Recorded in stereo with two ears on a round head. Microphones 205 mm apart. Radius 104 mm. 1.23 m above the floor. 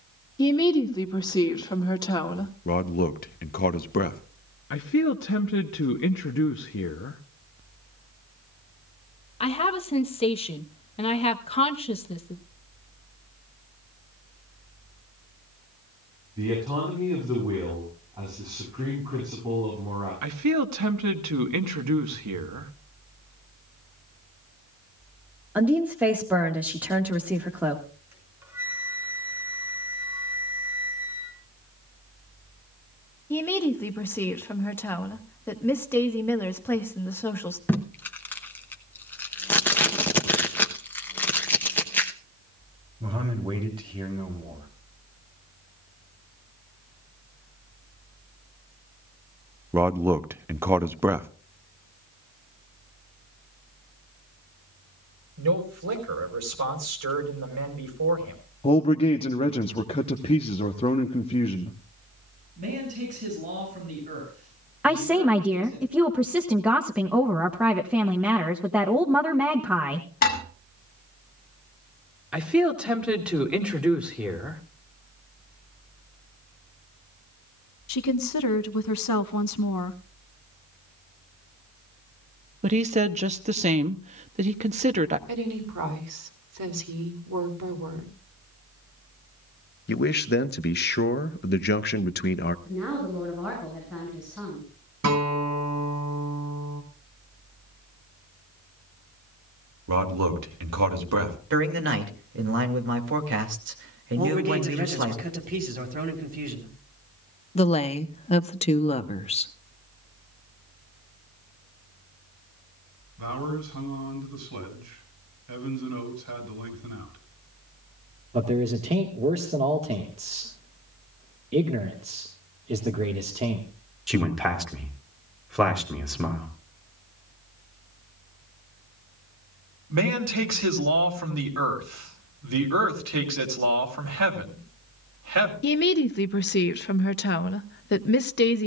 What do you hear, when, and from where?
0.4 s a woman speaking: 20° left (ahead or behind), 1.5 m
2.6 s a man speaking: 40° left (ahead or behind), 0.8 m
4.7 s a man speaking: 55° left (ahead or behind), 0.8 m
9.4 s a woman speaking: 25° left (ahead or behind), 1.1 m
16.4 s a man speaking: 20° right (ahead or behind), 8 m
20.2 s a man speaking: 80° right, 1.5 m
25.6 s a woman speaking: 5° right (ahead or behind), 1.8 m
28.1 s a flute: 10° right (ahead or behind), 6 m
33.3 s a woman speaking: 10° left (ahead or behind), 1.5 m
37.7 s tape being pulled: 10° left (ahead or behind), 0.9 m
43.0 s a man speaking: 25° right (ahead or behind), 3.5 m
49.7 s a man speaking: 10° right (ahead or behind), 0.6 m
55.4 s a man speaking: 90° right, 5 m
58.6 s a man speaking: 25° left (ahead or behind), 1.0 m
62.6 s a man speaking: 35° right (ahead or behind), 8 m
64.8 s a woman speaking: 5° right (ahead or behind), 1.0 m
70.2 s dishes clattering: 45° left (ahead or behind), 2.5 m
72.3 s a man speaking: 5° right (ahead or behind), 2.5 m
77.9 s a woman speaking: 85° left, 0.9 m
82.6 s a woman speaking: 30° right (ahead or behind), 0.8 m
85.3 s a woman speaking: 85° right, 3 m
89.9 s a man speaking: 45° left (ahead or behind), 0.9 m
92.7 s a woman speaking: 5° right (ahead or behind), 7.5 m
95.0 s a guitar: 80° right, 3 m
99.9 s a man speaking: 85° right, 3 m
101.5 s a man speaking: 60° right (ahead or behind), 2.5 m
104.2 s a man speaking: 40° right (ahead or behind), 4 m
107.5 s a woman speaking: 30° left (ahead or behind), 0.9 m
113.2 s a man speaking: 85° right, 5 m
118.3 s a man speaking: 30° right (ahead or behind), 1.7 m
124.1 s a man speaking: centre (ahead or behind), 3.5 m
129.9 s a man speaking: 80° right, 3 m
135.6 s a woman speaking: 50° left (ahead or behind), 0.7 m